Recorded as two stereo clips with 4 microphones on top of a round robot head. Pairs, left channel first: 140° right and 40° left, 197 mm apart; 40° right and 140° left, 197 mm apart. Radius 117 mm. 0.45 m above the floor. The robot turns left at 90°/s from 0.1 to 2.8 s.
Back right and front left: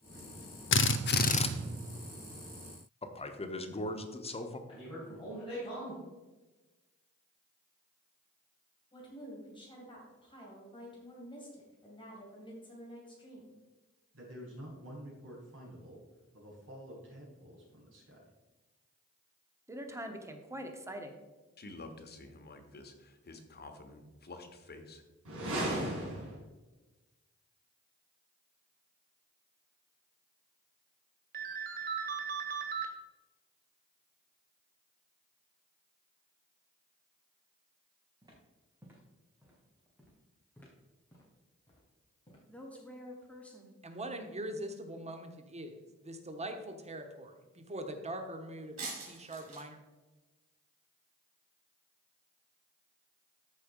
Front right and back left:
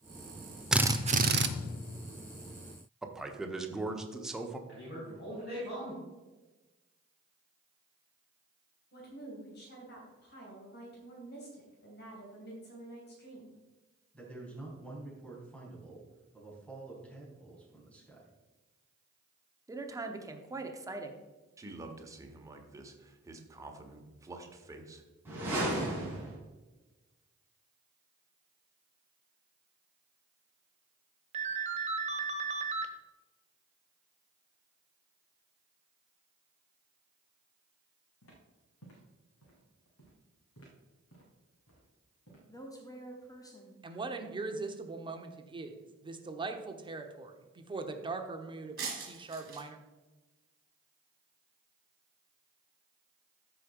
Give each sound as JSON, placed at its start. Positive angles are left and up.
{"t": 0.7, "sound": "a drill", "azimuth_deg": -130, "distance_m": 0.6}
{"t": 3.0, "sound": "a man speaking", "azimuth_deg": -135, "distance_m": 1.0}
{"t": 4.7, "sound": "a man speaking", "azimuth_deg": -75, "distance_m": 4.5}
{"t": 8.9, "sound": "a woman speaking", "azimuth_deg": -75, "distance_m": 3.0}
{"t": 14.1, "sound": "a man speaking", "azimuth_deg": 45, "distance_m": 4.5}
{"t": 19.7, "sound": "a woman speaking", "azimuth_deg": 95, "distance_m": 1.0}
{"t": 21.6, "sound": "a man speaking", "azimuth_deg": -150, "distance_m": 1.3}
{"t": 25.2, "sound": "a whoosh", "azimuth_deg": 60, "distance_m": 3.5}
{"t": 31.3, "sound": "a ringtone", "azimuth_deg": 85, "distance_m": 1.1}
{"t": 38.2, "sound": "footsteps", "azimuth_deg": -30, "distance_m": 3.0}
{"t": 42.5, "sound": "a woman speaking", "azimuth_deg": -70, "distance_m": 1.2}
{"t": 43.8, "sound": "a woman speaking", "azimuth_deg": 85, "distance_m": 1.1}
{"t": 48.8, "sound": "breaking glass", "azimuth_deg": 95, "distance_m": 3.5}